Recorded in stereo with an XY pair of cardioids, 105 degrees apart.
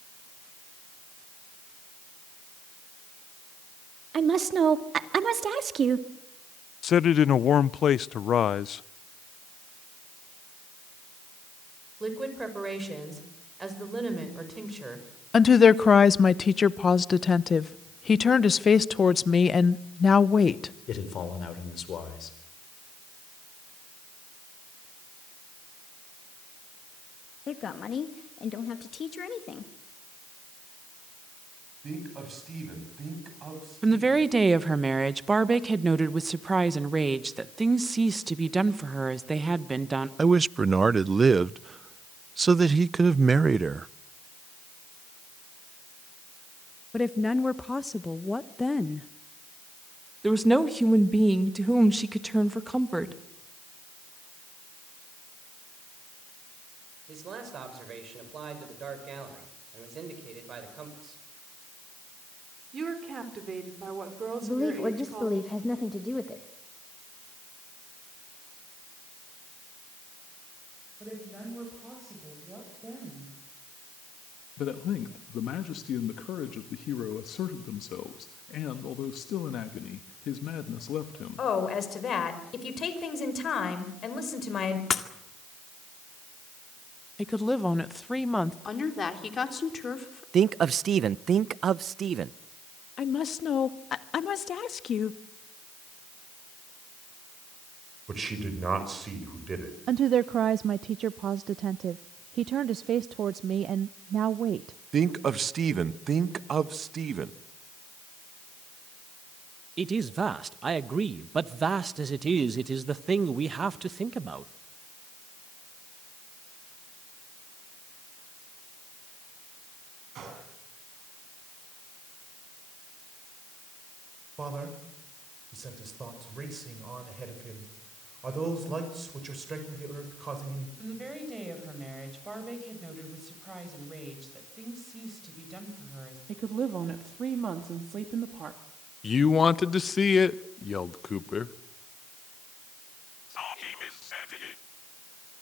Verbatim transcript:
I must know, I, I must ask you. Set it in a warm place to rise. Liquid preparations, as the liniment or tincture. Unto their cries my teacher paused attentive. He turned his face towards me, and now wait. It had fallen out in this wise. They've got money and don't have to teach or anything. Think of Stephen, think of Stephen. From the very day of her marriage, Barbaik had noted with surprise and rage that things ceased to be done for her as they had been done. I wish Bernard had lived so that he could have married her. But if none were possible, what then? There was no human being to whom she could turn for comfort. His last observation applied to the dark gallery and was indicated by the compass. You are captivated by what girls believe or disbelief has nothing to do with it. But if none were possible, what then? But at length, the majesty and the courage of the hero asserted themselves, and, although still in agony, his madness left him. Oh, as to that, if you take things in time and listen to my... They could live on it three months. Under that, he got some turf. Think of Stephen. Think of Stephen. I must know. I, I must ask you. But she did not see who did it. Unto their cries my teacher paused attentive. He turned his face towards me, and now wait. Think of Stephen. Think of Stephen. It is vast, I agree, but vast as it is, it is the thing we have to think about. Father, he sent his thoughts racing on ahead of him. Are those lights which are striking the earth causing him... From the very day of her marriage, Barbaik had noted with surprise and rage that things ceased to be done for her. They could live on it three months and sleep in the park. You wanted to see it, yelled Cooper.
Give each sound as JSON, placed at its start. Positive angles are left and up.
{"t": 4.1, "sound": "a woman speaking", "azimuth_deg": -50, "distance_m": 2.0}
{"t": 6.8, "sound": "a man speaking", "azimuth_deg": 55, "distance_m": 0.5}
{"t": 12.0, "sound": "a woman speaking", "azimuth_deg": -20, "distance_m": 6.0}
{"t": 15.3, "sound": "a woman speaking", "azimuth_deg": 40, "distance_m": 1.0}
{"t": 20.9, "sound": "a man speaking", "azimuth_deg": 60, "distance_m": 4.0}
{"t": 27.5, "sound": "a woman speaking", "azimuth_deg": 50, "distance_m": 2.0}
{"t": 31.8, "sound": "a man speaking", "azimuth_deg": -40, "distance_m": 9.0}
{"t": 33.8, "sound": "a woman speaking", "azimuth_deg": -25, "distance_m": 1.3}
{"t": 40.2, "sound": "a man speaking", "azimuth_deg": -30, "distance_m": 0.5}
{"t": 46.9, "sound": "a woman speaking", "azimuth_deg": 15, "distance_m": 0.8}
{"t": 50.2, "sound": "a woman speaking", "azimuth_deg": -10, "distance_m": 1.9}
{"t": 57.1, "sound": "a man speaking", "azimuth_deg": -50, "distance_m": 6.5}
{"t": 62.7, "sound": "a woman speaking", "azimuth_deg": -40, "distance_m": 5.0}
{"t": 64.4, "sound": "a woman speaking", "azimuth_deg": 10, "distance_m": 2.0}
{"t": 71.0, "sound": "a woman speaking", "azimuth_deg": -15, "distance_m": 8.5}
{"t": 74.6, "sound": "a man speaking", "azimuth_deg": 70, "distance_m": 1.4}
{"t": 81.4, "sound": "a woman speaking", "azimuth_deg": 55, "distance_m": 5.0}
{"t": 84.9, "sound": "breaking glass", "azimuth_deg": 45, "distance_m": 2.0}
{"t": 87.2, "sound": "a woman speaking", "azimuth_deg": 10, "distance_m": 1.1}
{"t": 88.7, "sound": "a woman speaking", "azimuth_deg": 40, "distance_m": 3.5}
{"t": 90.3, "sound": "a man speaking", "azimuth_deg": -55, "distance_m": 0.5}
{"t": 93.0, "sound": "a woman speaking", "azimuth_deg": 55, "distance_m": 1.5}
{"t": 98.1, "sound": "a man speaking", "azimuth_deg": -35, "distance_m": 5.5}
{"t": 99.9, "sound": "a woman speaking", "azimuth_deg": -60, "distance_m": 0.6}
{"t": 104.9, "sound": "a man speaking", "azimuth_deg": -50, "distance_m": 1.0}
{"t": 109.8, "sound": "a man speaking", "azimuth_deg": -35, "distance_m": 0.9}
{"t": 120.2, "sound": "a gunshot", "azimuth_deg": -65, "distance_m": 5.5}
{"t": 124.4, "sound": "a man speaking", "azimuth_deg": -35, "distance_m": 6.5}
{"t": 130.8, "sound": "a woman speaking", "azimuth_deg": -20, "distance_m": 7.0}
{"t": 136.3, "sound": "a woman speaking", "azimuth_deg": -50, "distance_m": 1.8}
{"t": 139.0, "sound": "a man speaking", "azimuth_deg": 35, "distance_m": 0.9}
{"t": 143.3, "sound": "whispering", "azimuth_deg": 55, "distance_m": 1.1}